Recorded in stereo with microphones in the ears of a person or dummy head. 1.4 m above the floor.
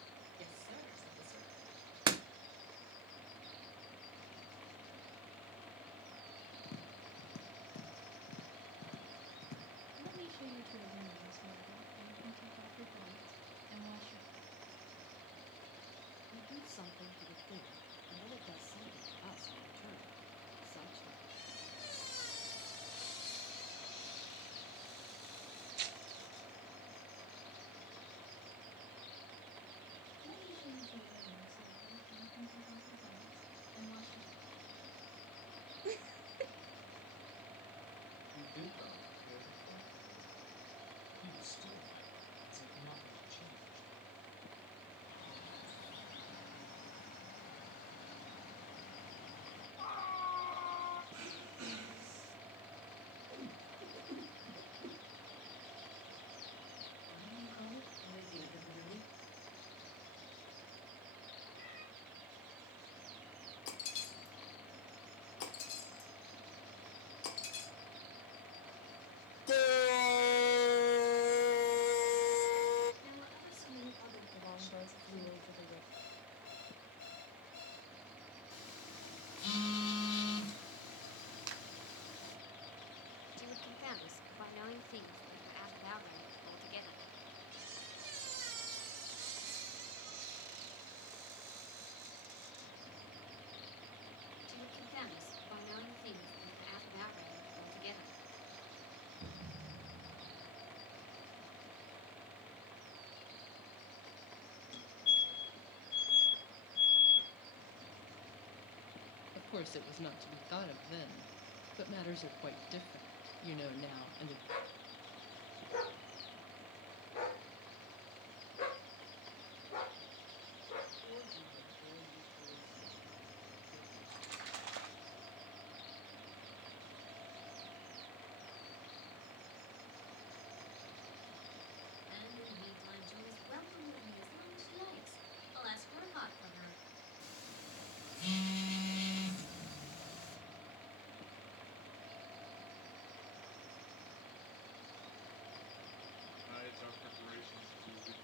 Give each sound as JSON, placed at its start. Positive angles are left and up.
{"t": 0.4, "sound": "a woman speaking", "side_deg": -60, "distance_m": 3.0}
{"t": 2.1, "sound": "a door slam", "side_deg": -25, "distance_m": 0.6}
{"t": 6.7, "sound": "tapping", "side_deg": 70, "distance_m": 1.2}
{"t": 10.0, "sound": "a woman speaking", "side_deg": -45, "distance_m": 1.5}
{"t": 16.3, "sound": "a man speaking", "side_deg": 30, "distance_m": 1.0}
{"t": 21.3, "sound": "a squeak", "side_deg": 35, "distance_m": 2.0}
{"t": 25.7, "sound": "tearing paper", "side_deg": -60, "distance_m": 0.7}
{"t": 30.2, "sound": "a woman speaking", "side_deg": 25, "distance_m": 3.0}
{"t": 35.9, "sound": "laughter", "side_deg": -40, "distance_m": 0.6}
{"t": 38.3, "sound": "a man speaking", "side_deg": 55, "distance_m": 2.5}
{"t": 41.2, "sound": "a man speaking", "side_deg": 60, "distance_m": 6.5}
{"t": 45.0, "sound": "a bird", "side_deg": 45, "distance_m": 1.0}
{"t": 49.8, "sound": "a scream", "side_deg": 40, "distance_m": 1.3}
{"t": 51.1, "sound": "throat clearing", "side_deg": -85, "distance_m": 2.0}
{"t": 53.3, "sound": "a whoosh", "side_deg": -20, "distance_m": 1.3}
{"t": 57.1, "sound": "a woman speaking", "side_deg": 60, "distance_m": 4.5}
{"t": 61.5, "sound": "a cat meowing", "side_deg": 70, "distance_m": 3.0}
{"t": 63.7, "sound": "breaking glass", "side_deg": 75, "distance_m": 2.5}
{"t": 69.5, "sound": "a shout", "side_deg": 55, "distance_m": 0.6}
{"t": 73.0, "sound": "a woman speaking", "side_deg": 90, "distance_m": 4.5}
{"t": 74.3, "sound": "a woman speaking", "side_deg": 50, "distance_m": 0.8}
{"t": 75.9, "sound": "an alarm clock", "side_deg": 70, "distance_m": 5.0}
{"t": 78.5, "sound": "a phone buzzing", "side_deg": 80, "distance_m": 6.0}
{"t": 81.5, "sound": "a clap", "side_deg": -65, "distance_m": 1.1}
{"t": 83.4, "sound": "a woman speaking", "side_deg": 85, "distance_m": 0.9}
{"t": 87.5, "sound": "a squeak", "side_deg": -75, "distance_m": 3.0}
{"t": 94.5, "sound": "a woman speaking", "side_deg": 70, "distance_m": 3.0}
{"t": 99.2, "sound": "a thud", "side_deg": -50, "distance_m": 3.5}
{"t": 104.7, "sound": "a fire alarm", "side_deg": 30, "distance_m": 1.3}
{"t": 109.3, "sound": "a woman speaking", "side_deg": 55, "distance_m": 1.1}
{"t": 114.5, "sound": "a dog barking", "side_deg": 40, "distance_m": 2.0}
{"t": 121.0, "sound": "a woman speaking", "side_deg": 75, "distance_m": 6.0}
{"t": 124.0, "sound": "a splash", "side_deg": -60, "distance_m": 1.4}
{"t": 132.1, "sound": "a woman speaking", "side_deg": 80, "distance_m": 4.0}
{"t": 137.2, "sound": "a phone buzzing", "side_deg": 55, "distance_m": 4.5}
{"t": 139.4, "sound": "a thud", "side_deg": 75, "distance_m": 3.5}
{"t": 146.3, "sound": "a man speaking", "side_deg": 85, "distance_m": 4.0}